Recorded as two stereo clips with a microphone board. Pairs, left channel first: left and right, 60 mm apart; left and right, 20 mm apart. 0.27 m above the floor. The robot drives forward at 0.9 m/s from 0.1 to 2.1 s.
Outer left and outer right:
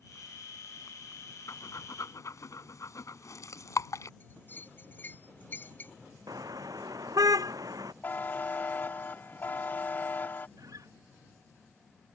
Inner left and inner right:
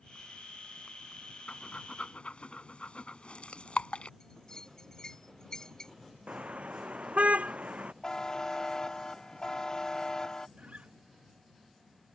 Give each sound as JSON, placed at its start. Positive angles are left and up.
{"t": 1.5, "sound": "breathing", "side_deg": 65}
{"t": 4.2, "sound": "a bell", "side_deg": 30}
{"t": 6.3, "sound": "a car horn", "side_deg": -80}
{"t": 8.0, "sound": "a buzzer", "side_deg": 30}
{"t": 10.6, "sound": "a guitar", "side_deg": -65}